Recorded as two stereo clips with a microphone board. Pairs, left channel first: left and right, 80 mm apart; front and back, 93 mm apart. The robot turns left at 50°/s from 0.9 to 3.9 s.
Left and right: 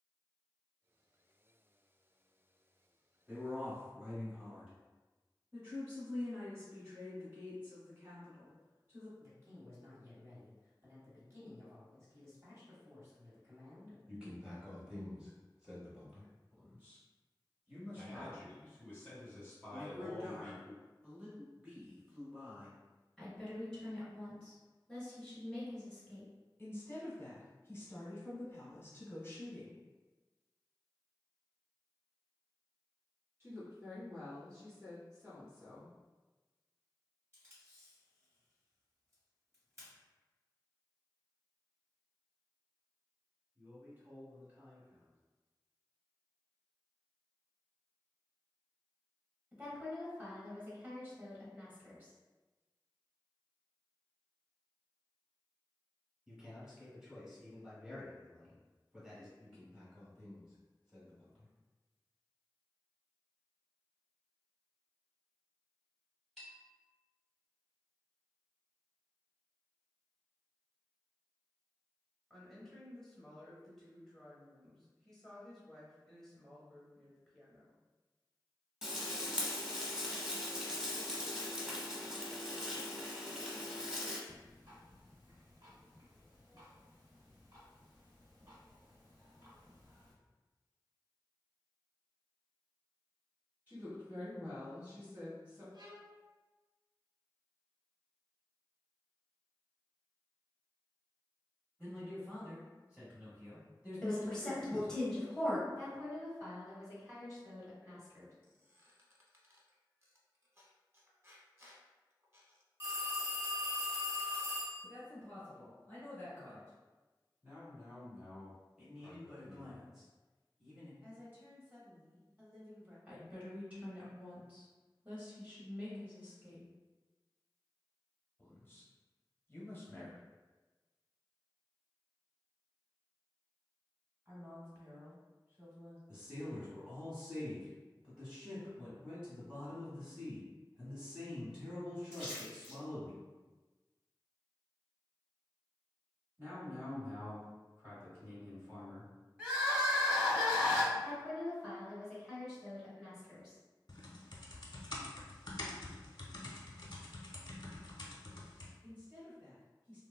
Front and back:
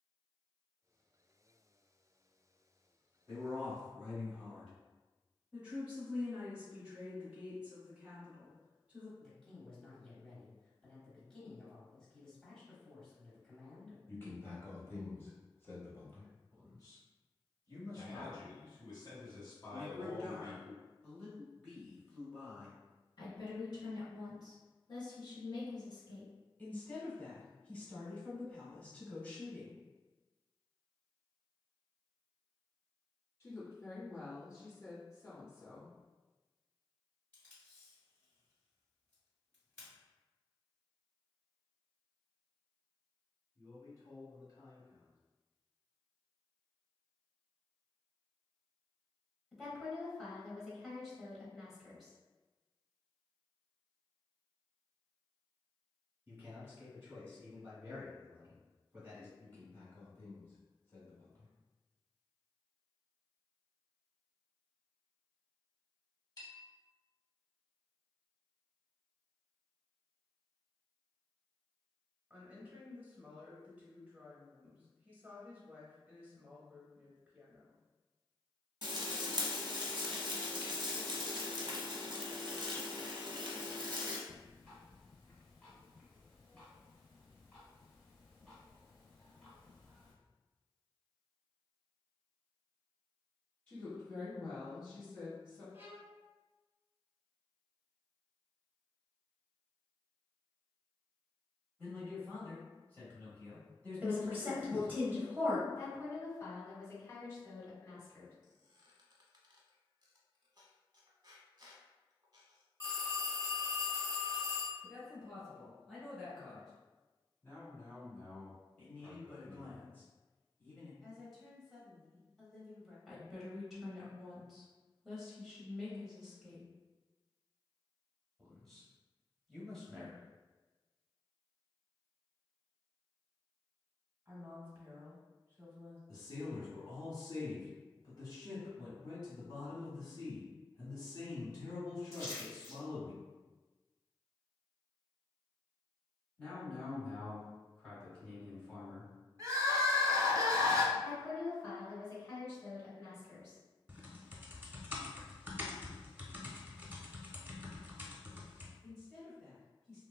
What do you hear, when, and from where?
3.3 s a man speaking: 40° right, 1.4 m; by 4.7 s 75° right, 1.4 m
5.5 s a woman speaking: 115° right, 1.0 m
9.2 s a man speaking: 80° right, 1.2 m
14.1 s a man speaking: 20° right, 1.1 m
16.5 s a man speaking: 35° right, 1.8 m
17.9 s a man speaking: 25° right, 1.9 m
19.7 s a man speaking: 75° right, 1.4 m
23.2 s a woman speaking: 5° left, 1.8 m
26.6 s a woman speaking: 65° left, 1.1 m
33.4 s a woman speaking: 50° right, 1.4 m
37.3 s tape being pulled: 60° right, 1.8 m
43.5 s a man speaking: 30° right, 1.8 m
49.5 s a woman speaking: 90° right, 1.0 m
56.3 s a man speaking: 155° right, 1.2 m
59.4 s a man speaking: 15° right, 1.6 m
66.4 s a bell: 5° right, 1.9 m
72.3 s a woman speaking: 165° left, 0.9 m
78.8 s frying: 170° right, 0.6 m
84.3 s ticking: 80° right, 1.4 m
93.7 s a woman speaking: 50° right, 1.6 m
95.7 s a violin: 120° right, 0.7 m
101.8 s a man speaking: 45° right, 1.4 m
104.0 s a woman speaking: 155° left, 1.0 m
105.7 s a woman speaking: 55° right, 1.8 m
108.4 s a squeak: 145° right, 0.6 m
112.8 s a phone ringing: 50° right, 1.8 m
114.8 s a man speaking: 90° left, 1.7 m
117.4 s a man speaking: 45° right, 1.7 m
118.8 s a man speaking: 10° right, 0.9 m
121.0 s a woman speaking: 80° right, 0.9 m
123.1 s a woman speaking: 95° right, 0.9 m
128.4 s a man speaking: 80° left, 1.0 m
134.2 s a woman speaking: 125° right, 1.4 m
136.1 s a man speaking: 10° right, 2.0 m
142.1 s a splash: 15° right, 1.9 m
146.4 s a man speaking: 70° right, 1.5 m
149.4 s crying: 145° right, 0.9 m
150.9 s a woman speaking: 5° right, 1.3 m
153.9 s typing on a keyboard: 110° left, 0.6 m
158.8 s a woman speaking: 80° right, 0.9 m